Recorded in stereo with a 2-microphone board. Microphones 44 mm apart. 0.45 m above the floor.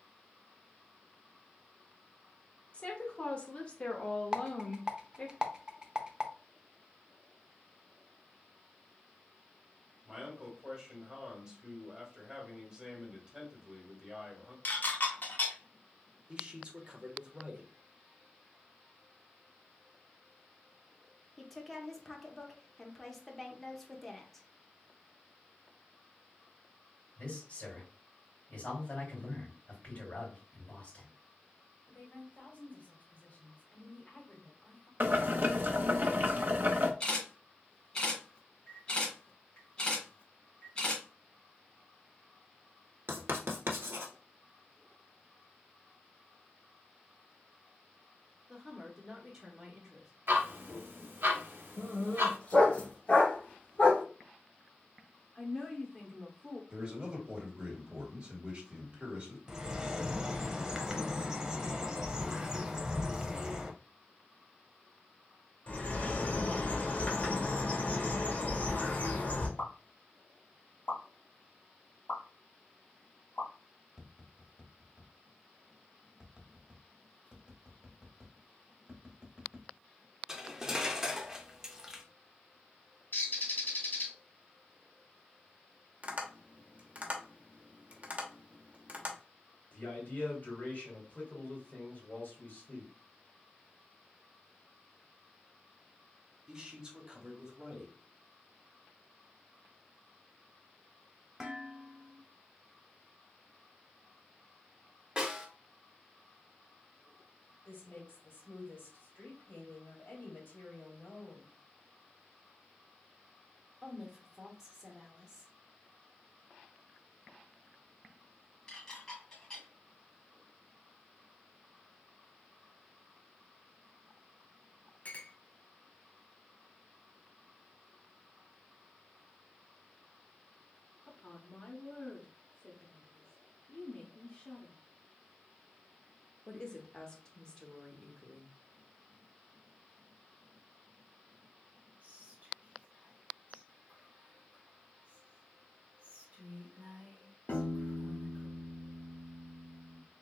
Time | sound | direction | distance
2.7 | a woman speaking | 30° left (ahead or behind) | 0.9 m
4.3 | a rattle | 20° right (ahead or behind) | 0.6 m
10.1 | a man speaking | 20° right (ahead or behind) | 1.7 m
14.7 | dishes clattering | 55° left (ahead or behind) | 0.9 m
16.3 | a man speaking | 30° right (ahead or behind) | 1.0 m
21.4 | a woman speaking | 5° left (ahead or behind) | 0.8 m
27.2 | a man speaking | 25° left (ahead or behind) | 3 m
31.9 | a woman speaking | 45° left (ahead or behind) | 1.8 m
35.0 | boiling | 60° right (ahead or behind) | 0.7 m
37.0 | a camera shutter | 20° left (ahead or behind) | 1.8 m
43.1 | writing | 75° right (ahead or behind) | 1.0 m
48.5 | a woman speaking | 5° right (ahead or behind) | 1.1 m
50.3 | ticking | 65° right (ahead or behind) | 0.9 m
51.8 | a dog barking | 35° left (ahead or behind) | 2.5 m
55.4 | a woman speaking | 15° left (ahead or behind) | 0.9 m
56.7 | a man speaking | 35° right (ahead or behind) | 1.6 m
59.5 | a bird | 20° right (ahead or behind) | 0.7 m
65.7 | a bird | 40° left (ahead or behind) | 1.6 m
69.6 | a pop | 65° left (ahead or behind) | 1.6 m
74.0 | tapping | 20° right (ahead or behind) | 0.9 m
80.3 | cutlery clinking | 15° right (ahead or behind) | 0.5 m
83.1 | a bird | 55° left (ahead or behind) | 1.3 m
86.0 | tapping | 40° right (ahead or behind) | 0.9 m
89.7 | a man speaking | 50° left (ahead or behind) | 2.0 m
96.5 | a man speaking | 15° right (ahead or behind) | 1.3 m
101.4 | dishes clattering | 10° right (ahead or behind) | 1.1 m
105.2 | a snare drum | 20° right (ahead or behind) | 1.3 m
107.7 | a woman speaking | 55° left (ahead or behind) | 2 m
113.8 | a woman speaking | 15° right (ahead or behind) | 1.2 m
118.7 | dishes clattering | 15° left (ahead or behind) | 2.5 m
125.0 | a clink | 35° left (ahead or behind) | 0.6 m
131.1 | a woman speaking | 30° left (ahead or behind) | 0.8 m
136.5 | a woman speaking | 20° left (ahead or behind) | 0.9 m
142.0 | whispering | 45° right (ahead or behind) | 1.8 m
147.5 | a piano | 50° left (ahead or behind) | 0.7 m